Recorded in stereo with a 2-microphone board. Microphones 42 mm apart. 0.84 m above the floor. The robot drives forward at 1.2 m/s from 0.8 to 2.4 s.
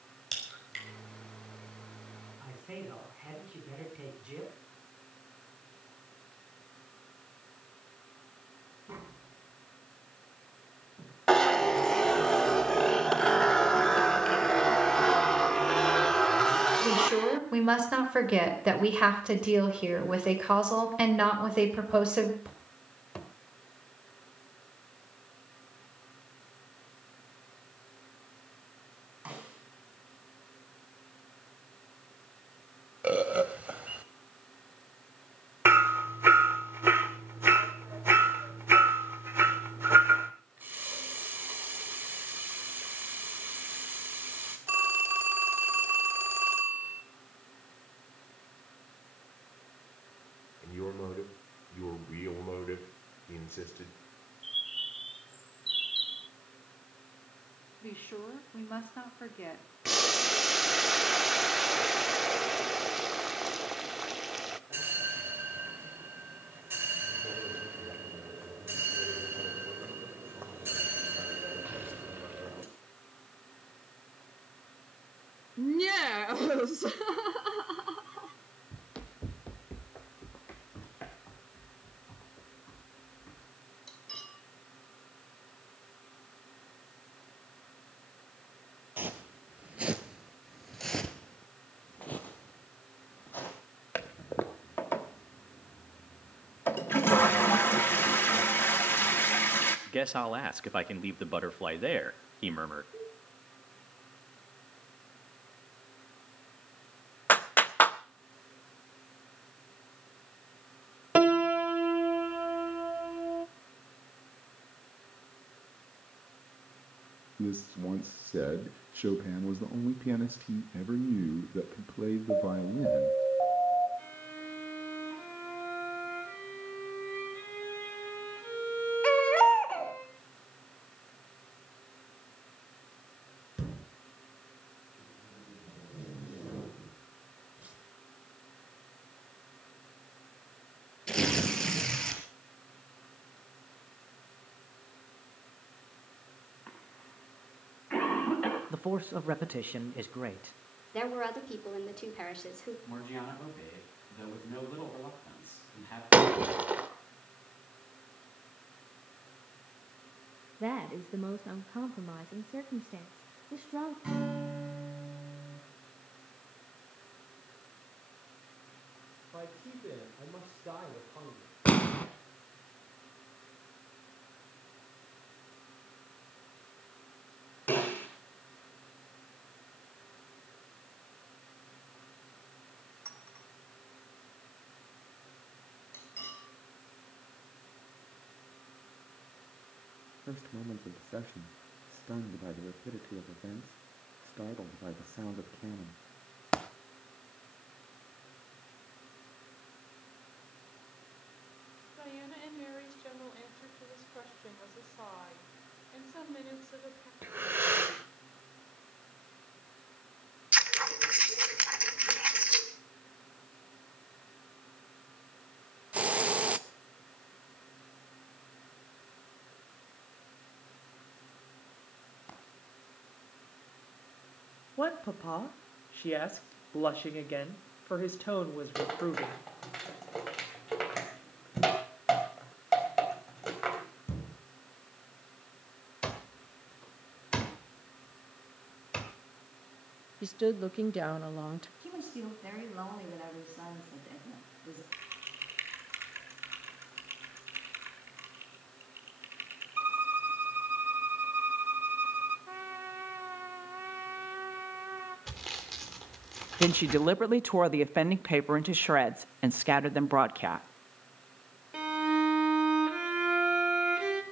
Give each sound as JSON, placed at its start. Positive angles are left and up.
{"t": 0.3, "sound": "a crack", "side_deg": 5, "distance_m": 5.5}
{"t": 2.4, "sound": "a man speaking", "side_deg": -25, "distance_m": 7.0}
{"t": 8.9, "sound": "tapping", "side_deg": -80, "distance_m": 3.0}
{"t": 11.3, "sound": "a zipper", "side_deg": 15, "distance_m": 0.7}
{"t": 16.8, "sound": "a woman speaking", "side_deg": -25, "distance_m": 4.0}
{"t": 23.1, "sound": "a thud", "side_deg": 25, "distance_m": 1.9}
{"t": 29.2, "sound": "a snare drum", "side_deg": -35, "distance_m": 6.5}
{"t": 33.0, "sound": "a bird", "side_deg": -35, "distance_m": 1.1}
{"t": 35.6, "sound": "hammering", "side_deg": -70, "distance_m": 1.0}
{"t": 40.6, "sound": "a running tap", "side_deg": -50, "distance_m": 2.5}
{"t": 44.7, "sound": "a phone ringing", "side_deg": -70, "distance_m": 1.4}
{"t": 50.6, "sound": "a man speaking", "side_deg": 75, "distance_m": 3.0}
{"t": 54.4, "sound": "a bird", "side_deg": 5, "distance_m": 0.5}
{"t": 57.8, "sound": "a woman speaking", "side_deg": 50, "distance_m": 2.5}
{"t": 59.9, "sound": "boiling", "side_deg": -5, "distance_m": 0.7}
{"t": 64.7, "sound": "a bell", "side_deg": -60, "distance_m": 3.0}
{"t": 71.7, "sound": "an explosion", "side_deg": -45, "distance_m": 4.5}
{"t": 75.6, "sound": "laughter", "side_deg": -15, "distance_m": 0.5}
{"t": 78.7, "sound": "running footsteps", "side_deg": 20, "distance_m": 1.6}
{"t": 83.9, "sound": "cutlery clinking", "side_deg": 15, "distance_m": 2.5}
{"t": 89.0, "sound": "footsteps", "side_deg": -55, "distance_m": 1.4}
{"t": 94.0, "sound": "a toilet flushing", "side_deg": 60, "distance_m": 1.3}
{"t": 99.9, "sound": "a man speaking", "side_deg": -25, "distance_m": 0.9}
{"t": 102.9, "sound": "a cowbell", "side_deg": -35, "distance_m": 4.5}
{"t": 107.3, "sound": "a clap", "side_deg": 45, "distance_m": 0.5}
{"t": 111.2, "sound": "a piano", "side_deg": -35, "distance_m": 0.5}
{"t": 117.4, "sound": "a man speaking", "side_deg": -50, "distance_m": 1.4}
{"t": 122.3, "sound": "an alarm", "side_deg": 55, "distance_m": 9.0}
{"t": 124.0, "sound": "a violin", "side_deg": 55, "distance_m": 8.5}
{"t": 129.0, "sound": "a baby crying", "side_deg": 35, "distance_m": 1.9}
{"t": 133.6, "sound": "a thud", "side_deg": -15, "distance_m": 3.0}
{"t": 135.0, "sound": "tape being pulled", "side_deg": -35, "distance_m": 6.0}
{"t": 141.1, "sound": "tearing paper", "side_deg": 15, "distance_m": 2.5}
{"t": 146.7, "sound": "a cough", "side_deg": 35, "distance_m": 5.5}
{"t": 148.7, "sound": "a man speaking", "side_deg": -45, "distance_m": 0.9}
{"t": 150.9, "sound": "a woman speaking", "side_deg": 20, "distance_m": 2.5}
{"t": 152.8, "sound": "a man speaking", "side_deg": 55, "distance_m": 8.0}
{"t": 156.1, "sound": "breaking glass", "side_deg": -40, "distance_m": 1.2}
{"t": 160.6, "sound": "a woman speaking", "side_deg": -30, "distance_m": 1.1}
{"t": 164.0, "sound": "a guitar", "side_deg": -20, "distance_m": 5.0}
{"t": 169.3, "sound": "a man speaking", "side_deg": -45, "distance_m": 3.5}
{"t": 171.7, "sound": "an explosion", "side_deg": 35, "distance_m": 1.3}
{"t": 177.7, "sound": "a snare drum", "side_deg": 50, "distance_m": 8.5}
{"t": 183.1, "sound": "a clink", "side_deg": -75, "distance_m": 4.0}
{"t": 185.9, "sound": "cutlery clinking", "side_deg": 75, "distance_m": 3.0}
{"t": 190.3, "sound": "a man speaking", "side_deg": -65, "distance_m": 1.3}
{"t": 196.5, "sound": "a dropped coin", "side_deg": 25, "distance_m": 0.5}
{"t": 202.0, "sound": "a woman speaking", "side_deg": 15, "distance_m": 2.5}
{"t": 207.2, "sound": "breathing", "side_deg": -65, "distance_m": 2.0}
{"t": 210.5, "sound": "scissors", "side_deg": -35, "distance_m": 1.0}
{"t": 215.9, "sound": "a hiss", "side_deg": -35, "distance_m": 0.6}
{"t": 222.3, "sound": "a dropped coin", "side_deg": 40, "distance_m": 2.5}
{"t": 224.8, "sound": "a woman speaking", "side_deg": 55, "distance_m": 1.6}
{"t": 228.8, "sound": "a rattle", "side_deg": 5, "distance_m": 3.5}
{"t": 234.1, "sound": "a thud", "side_deg": 80, "distance_m": 3.0}
{"t": 236.0, "sound": "an alarm clock", "side_deg": 25, "distance_m": 2.0}
{"t": 240.2, "sound": "a woman speaking", "side_deg": -20, "distance_m": 0.6}
{"t": 241.8, "sound": "a woman speaking", "side_deg": -35, "distance_m": 5.5}
{"t": 244.9, "sound": "typing on a keyboard", "side_deg": -90, "distance_m": 3.5}
{"t": 249.8, "sound": "a violin", "side_deg": -55, "distance_m": 0.9}
{"t": 252.5, "sound": "a trumpet", "side_deg": -70, "distance_m": 1.7}
{"t": 255.3, "sound": "sawing", "side_deg": 5, "distance_m": 3.0}
{"t": 256.6, "sound": "a woman speaking", "side_deg": -55, "distance_m": 0.5}
{"t": 261.7, "sound": "a violin", "side_deg": -25, "distance_m": 2.5}